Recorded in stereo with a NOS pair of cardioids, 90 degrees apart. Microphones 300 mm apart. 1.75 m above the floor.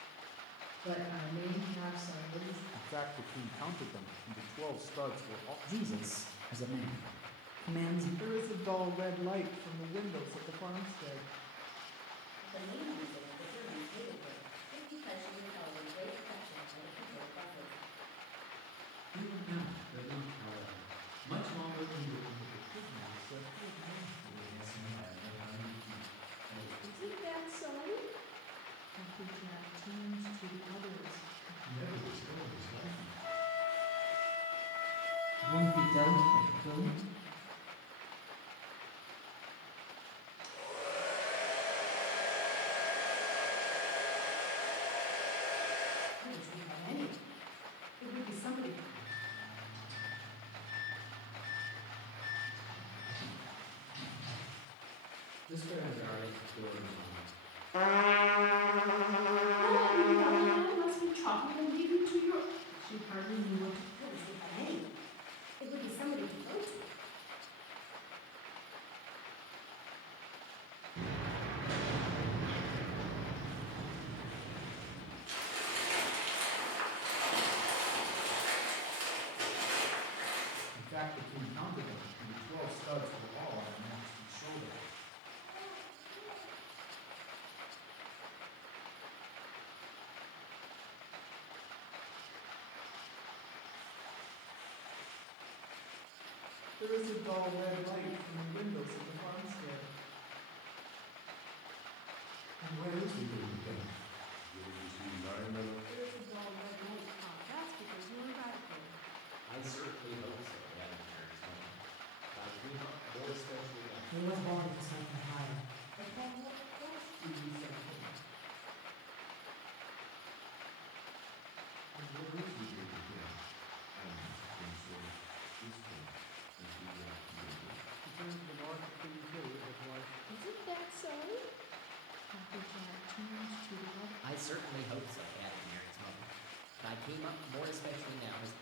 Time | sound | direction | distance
0.8 | a woman speaking | 20° right | 2 m
2.7 | a man speaking | 15° left | 0.5 m
5.7 | a man speaking | 10° right | 0.8 m
8.2 | a woman speaking | 5° right | 0.6 m
12.4 | a woman speaking | 30° left | 1.2 m
19.1 | a man speaking | 55° right | 1.5 m
22.3 | a man speaking | 50° right | 0.6 m
24.2 | a man speaking | 45° right | 1.9 m
26.8 | a woman speaking | 10° right | 0.8 m
31.6 | a man speaking | 45° right | 1.7 m
33.2 | a flute | 45° left | 0.6 m
35.4 | a woman speaking | straight ahead | 2 m
40.4 | a hair dryer | 30° left | 1.3 m
46.2 | a woman speaking | 60° left | 1.1 m
48.9 | a microwave | 25° right | 1.5 m
55.5 | a man speaking | 55° right | 2.5 m
57.7 | a trumpet | 25° left | 0.5 m
59.6 | a woman speaking | 5° left | 2 m
64.0 | a woman speaking | 45° left | 1.1 m
71.0 | an explosion | 45° right | 0.7 m
75.3 | crumpling | 60° right | 1.7 m
80.8 | a man speaking | 35° right | 1.4 m
85.4 | a child speaking | 65° right | 2.0 m
96.8 | a woman speaking | 65° right | 1.2 m
102.6 | a man speaking | straight ahead | 1.9 m
104.4 | a man speaking | straight ahead | 1.2 m
105.9 | a woman speaking | 45° right | 1.0 m
107.2 | a woman speaking | 60° right | 0.6 m
109.5 | a man speaking | 10° left | 1.2 m
114.1 | a man speaking | 60° right | 0.8 m
116.0 | a woman speaking | 25° right | 2 m
121.9 | a man speaking | 35° right | 1.9 m
128.1 | a man speaking | 5° right | 0.6 m
130.3 | a woman speaking | 20° left | 0.5 m
134.2 | a man speaking | 65° right | 0.6 m